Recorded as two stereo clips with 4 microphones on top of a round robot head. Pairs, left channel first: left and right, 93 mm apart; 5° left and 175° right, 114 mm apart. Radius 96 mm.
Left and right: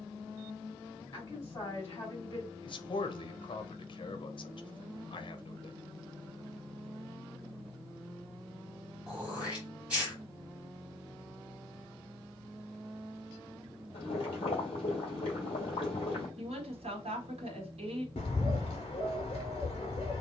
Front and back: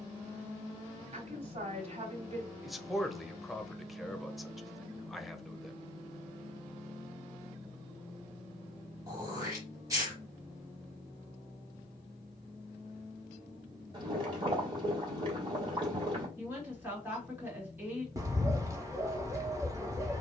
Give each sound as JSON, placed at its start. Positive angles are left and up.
{"t": 1.1, "sound": "a woman speaking", "azimuth_deg": 145, "distance_m": 3.5}
{"t": 2.6, "sound": "a man speaking", "azimuth_deg": 95, "distance_m": 0.9}
{"t": 9.1, "sound": "throat clearing", "azimuth_deg": -160, "distance_m": 1.0}
{"t": 13.9, "sound": "boiling", "azimuth_deg": 135, "distance_m": 3.0}
{"t": 16.4, "sound": "a woman speaking", "azimuth_deg": -100, "distance_m": 1.8}
{"t": 18.2, "sound": "a bird", "azimuth_deg": 125, "distance_m": 1.2}